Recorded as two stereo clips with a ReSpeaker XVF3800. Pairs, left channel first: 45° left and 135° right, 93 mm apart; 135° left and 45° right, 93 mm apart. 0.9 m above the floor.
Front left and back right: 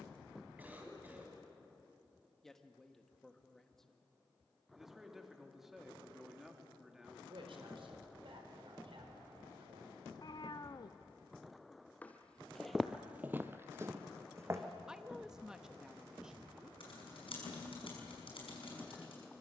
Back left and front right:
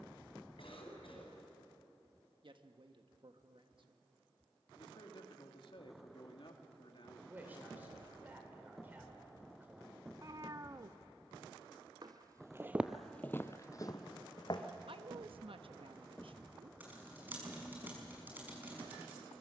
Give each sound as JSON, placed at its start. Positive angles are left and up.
{"t": 0.6, "sound": "a cough", "azimuth_deg": 155, "distance_m": 6.0}
{"t": 2.4, "sound": "a man speaking", "azimuth_deg": -40, "distance_m": 1.4}
{"t": 4.8, "sound": "a man speaking", "azimuth_deg": 140, "distance_m": 2.0}
{"t": 7.3, "sound": "a man speaking", "azimuth_deg": -115, "distance_m": 4.0}
{"t": 10.1, "sound": "a cat meowing", "azimuth_deg": 5, "distance_m": 0.5}
{"t": 12.0, "sound": "footsteps", "azimuth_deg": -25, "distance_m": 1.4}
{"t": 14.9, "sound": "a woman speaking", "azimuth_deg": -50, "distance_m": 0.7}
{"t": 16.8, "sound": "typing on a keyboard", "azimuth_deg": 25, "distance_m": 5.5}